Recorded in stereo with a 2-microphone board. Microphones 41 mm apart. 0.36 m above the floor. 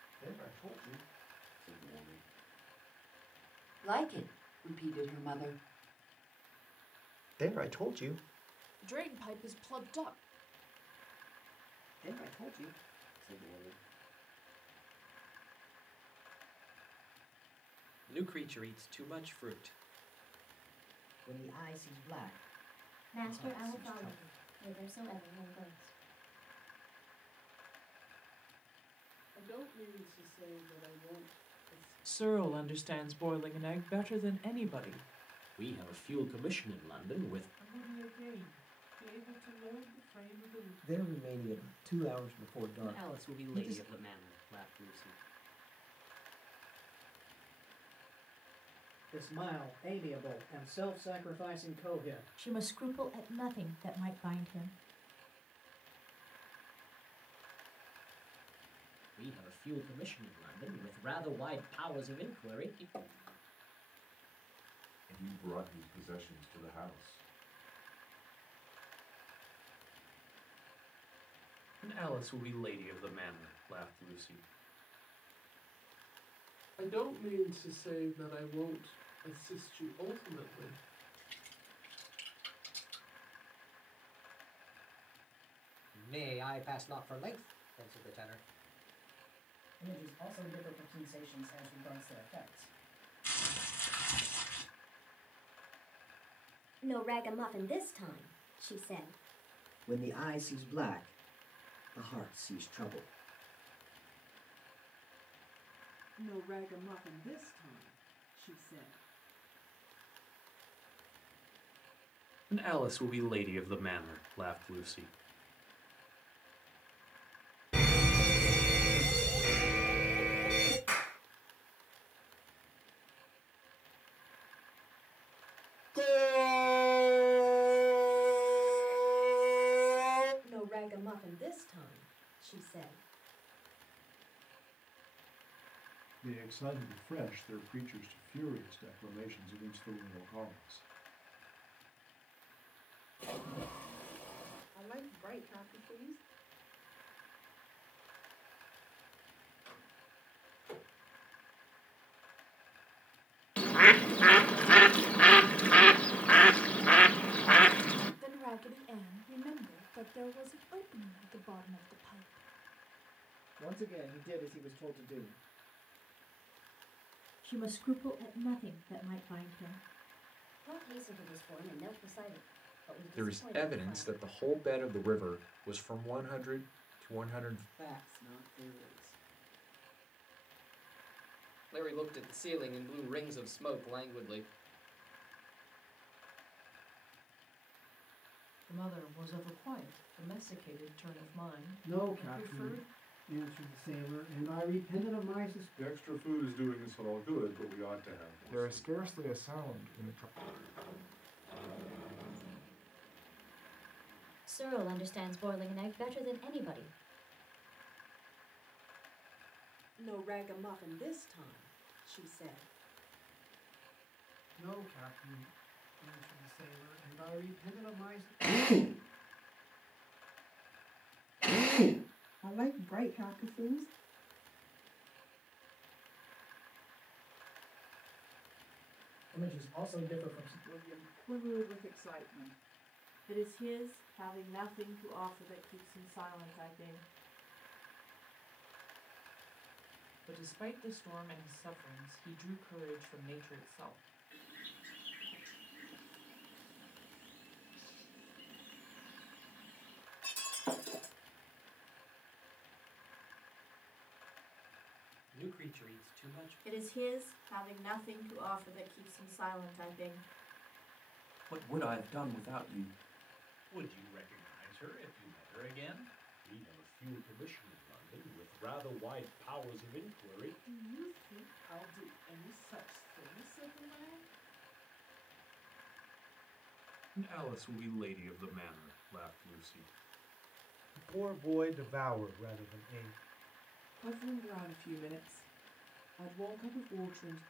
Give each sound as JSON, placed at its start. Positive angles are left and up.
{"t": 0.2, "sound": "a man speaking", "side_deg": 40, "distance_m": 2.5}
{"t": 3.8, "sound": "a woman speaking", "side_deg": 50, "distance_m": 1.6}
{"t": 7.4, "sound": "a man speaking", "side_deg": -5, "distance_m": 0.8}
{"t": 8.8, "sound": "a woman speaking", "side_deg": -5, "distance_m": 1.0}
{"t": 12.0, "sound": "a man speaking", "side_deg": 65, "distance_m": 4.5}
{"t": 18.1, "sound": "a man speaking", "side_deg": 0, "distance_m": 0.9}
{"t": 21.3, "sound": "a man speaking", "side_deg": 40, "distance_m": 1.4}
{"t": 23.1, "sound": "a woman speaking", "side_deg": 55, "distance_m": 3.0}
{"t": 29.4, "sound": "a woman speaking", "side_deg": 55, "distance_m": 4.5}
{"t": 32.0, "sound": "a woman speaking", "side_deg": 20, "distance_m": 0.8}
{"t": 35.6, "sound": "a man speaking", "side_deg": 0, "distance_m": 1.1}
{"t": 37.6, "sound": "a woman speaking", "side_deg": 45, "distance_m": 2.5}
{"t": 40.8, "sound": "a man speaking", "side_deg": 15, "distance_m": 1.2}
{"t": 42.8, "sound": "a man speaking", "side_deg": 20, "distance_m": 1.9}
{"t": 49.1, "sound": "a man speaking", "side_deg": 50, "distance_m": 2.0}
{"t": 52.4, "sound": "a woman speaking", "side_deg": -5, "distance_m": 1.1}
{"t": 59.2, "sound": "a man speaking", "side_deg": 15, "distance_m": 2.0}
{"t": 62.9, "sound": "dripping", "side_deg": 45, "distance_m": 1.2}
{"t": 65.1, "sound": "a man speaking", "side_deg": 35, "distance_m": 1.9}
{"t": 71.8, "sound": "a man speaking", "side_deg": 35, "distance_m": 1.5}
{"t": 76.8, "sound": "a woman speaking", "side_deg": 50, "distance_m": 1.7}
{"t": 81.0, "sound": "a crack", "side_deg": 40, "distance_m": 4.5}
{"t": 85.9, "sound": "a man speaking", "side_deg": 25, "distance_m": 1.8}
{"t": 89.8, "sound": "a man speaking", "side_deg": 45, "distance_m": 2.0}
{"t": 93.2, "sound": "crumpling", "side_deg": 75, "distance_m": 1.9}
{"t": 96.8, "sound": "a woman speaking", "side_deg": 45, "distance_m": 1.5}
{"t": 99.9, "sound": "a man speaking", "side_deg": 45, "distance_m": 3.5}
{"t": 106.2, "sound": "a woman speaking", "side_deg": 40, "distance_m": 3.5}
{"t": 112.5, "sound": "a man speaking", "side_deg": 5, "distance_m": 1.0}
{"t": 117.7, "sound": "a fire alarm", "side_deg": 20, "distance_m": 2.0}
{"t": 120.9, "sound": "a clap", "side_deg": 65, "distance_m": 3.5}
{"t": 126.0, "sound": "a shout", "side_deg": 25, "distance_m": 1.0}
{"t": 130.4, "sound": "a woman speaking", "side_deg": -10, "distance_m": 1.5}
{"t": 136.2, "sound": "a man speaking", "side_deg": 30, "distance_m": 3.0}
{"t": 143.2, "sound": "a splash", "side_deg": 45, "distance_m": 1.0}
{"t": 144.7, "sound": "a woman speaking", "side_deg": 35, "distance_m": 1.6}
{"t": 149.7, "sound": "a microwave", "side_deg": 50, "distance_m": 4.0}
{"t": 153.6, "sound": "a bird", "side_deg": 35, "distance_m": 0.5}
{"t": 158.2, "sound": "a woman speaking", "side_deg": -5, "distance_m": 1.1}
{"t": 163.6, "sound": "a man speaking", "side_deg": 40, "distance_m": 4.0}
{"t": 167.4, "sound": "a woman speaking", "side_deg": 45, "distance_m": 4.0}
{"t": 170.7, "sound": "a woman speaking", "side_deg": 35, "distance_m": 1.5}
{"t": 173.2, "sound": "a man speaking", "side_deg": -15, "distance_m": 0.8}
{"t": 177.8, "sound": "a woman speaking", "side_deg": 50, "distance_m": 2.5}
{"t": 181.7, "sound": "a man speaking", "side_deg": 15, "distance_m": 1.2}
{"t": 188.7, "sound": "a woman speaking", "side_deg": 45, "distance_m": 2.0}
{"t": 191.8, "sound": "a man speaking", "side_deg": 40, "distance_m": 3.5}
{"t": 195.8, "sound": "a man speaking", "side_deg": 50, "distance_m": 3.5}
{"t": 198.5, "sound": "a man speaking", "side_deg": -40, "distance_m": 1.0}
{"t": 200.4, "sound": "a sliding door", "side_deg": 40, "distance_m": 1.6}
{"t": 204.5, "sound": "a woman speaking", "side_deg": -15, "distance_m": 0.8}
{"t": 210.0, "sound": "a woman speaking", "side_deg": 0, "distance_m": 1.1}
{"t": 214.6, "sound": "a man speaking", "side_deg": 10, "distance_m": 1.9}
{"t": 218.4, "sound": "a drill", "side_deg": 45, "distance_m": 2.5}
{"t": 222.4, "sound": "a woman speaking", "side_deg": 55, "distance_m": 5.0}
{"t": 229.3, "sound": "a man speaking", "side_deg": 50, "distance_m": 2.5}
{"t": 230.7, "sound": "a woman speaking", "side_deg": 45, "distance_m": 4.5}
{"t": 233.3, "sound": "a woman speaking", "side_deg": 35, "distance_m": 3.0}
{"t": 240.3, "sound": "a woman speaking", "side_deg": 40, "distance_m": 1.7}
{"t": 244.3, "sound": "a bird", "side_deg": 60, "distance_m": 5.0}
{"t": 250.2, "sound": "breaking glass", "side_deg": 50, "distance_m": 4.5}
{"t": 255.3, "sound": "a man speaking", "side_deg": 60, "distance_m": 3.5}
{"t": 256.6, "sound": "a woman speaking", "side_deg": 65, "distance_m": 3.0}
{"t": 261.5, "sound": "a man speaking", "side_deg": 45, "distance_m": 1.9}
{"t": 263.7, "sound": "a man speaking", "side_deg": 30, "distance_m": 1.6}
{"t": 266.4, "sound": "a man speaking", "side_deg": 30, "distance_m": 1.5}
{"t": 270.6, "sound": "a woman speaking", "side_deg": 55, "distance_m": 4.0}
{"t": 277.1, "sound": "a man speaking", "side_deg": 10, "distance_m": 1.5}
{"t": 280.9, "sound": "a man speaking", "side_deg": -30, "distance_m": 1.0}
{"t": 284.0, "sound": "a woman speaking", "side_deg": 50, "distance_m": 4.5}